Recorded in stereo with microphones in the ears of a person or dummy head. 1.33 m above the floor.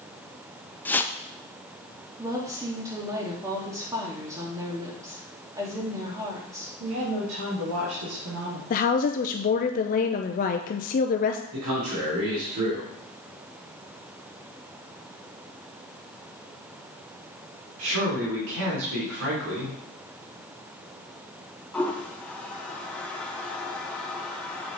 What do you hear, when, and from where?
0.8 s a whoosh: 15° left (ahead or behind), 0.6 m
2.2 s a woman speaking: 20° right (ahead or behind), 0.9 m
6.8 s a woman speaking: 70° right (ahead or behind), 2.5 m
8.7 s a woman speaking: 45° left (ahead or behind), 0.5 m
11.5 s a man speaking: 75° right (ahead or behind), 3.5 m
17.8 s a man speaking: 85° right, 3.5 m
21.7 s a toilet flushing: 10° left (ahead or behind), 1.0 m